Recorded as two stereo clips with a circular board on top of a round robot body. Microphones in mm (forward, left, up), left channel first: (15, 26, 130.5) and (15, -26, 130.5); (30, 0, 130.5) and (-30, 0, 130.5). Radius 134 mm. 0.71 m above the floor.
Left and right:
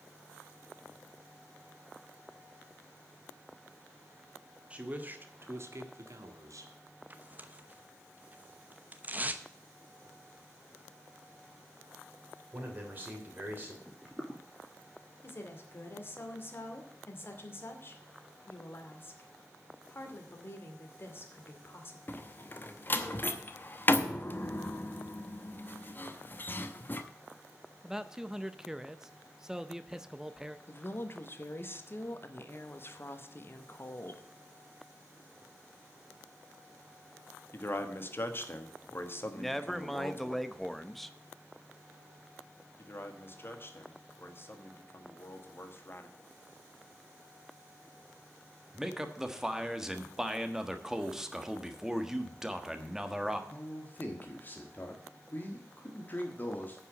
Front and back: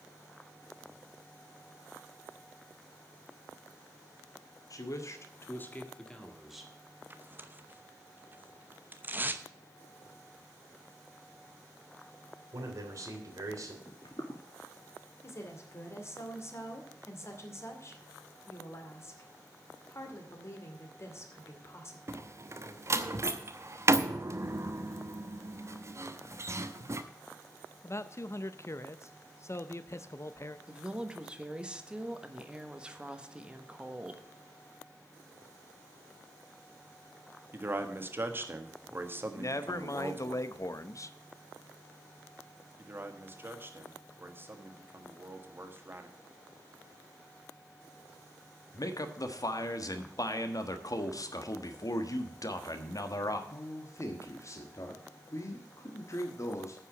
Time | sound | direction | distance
4.7 | a man speaking | 25° right | 2.0 m
7.1 | tearing paper | 135° right | 1.0 m
12.5 | a man speaking | 145° right | 3.5 m
13.9 | footsteps | 10° right | 0.7 m
15.2 | a woman speaking | 45° left | 2.5 m
22.1 | a door slam | 140° left | 1.0 m
27.8 | a man speaking | 15° right | 0.6 m
30.7 | a woman speaking | 110° left | 1.5 m
37.5 | a man speaking | 130° left | 1.5 m
39.3 | a man speaking | 5° left | 0.9 m
42.8 | a man speaking | 130° left | 1.7 m
48.7 | a man speaking | 10° right | 1.5 m
53.5 | a man speaking | 35° left | 1.6 m